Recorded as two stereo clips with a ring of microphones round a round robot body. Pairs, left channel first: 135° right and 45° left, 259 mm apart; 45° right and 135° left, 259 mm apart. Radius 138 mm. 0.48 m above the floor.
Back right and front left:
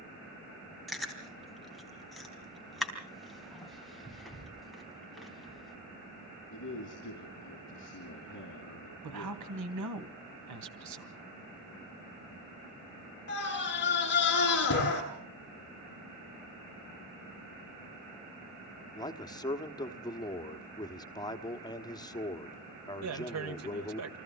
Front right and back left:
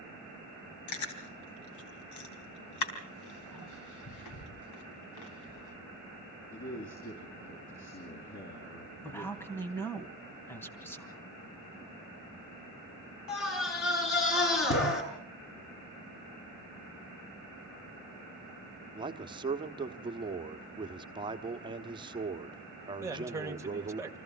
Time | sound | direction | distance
0.9 | chewing | 45° right | 4 m
6.5 | a man speaking | 90° right | 4.5 m
9.0 | a man speaking | 35° left | 3 m
13.3 | a scream | 85° right | 8.5 m
18.9 | a man speaking | 175° left | 1.4 m
23.0 | a man speaking | 55° left | 2.5 m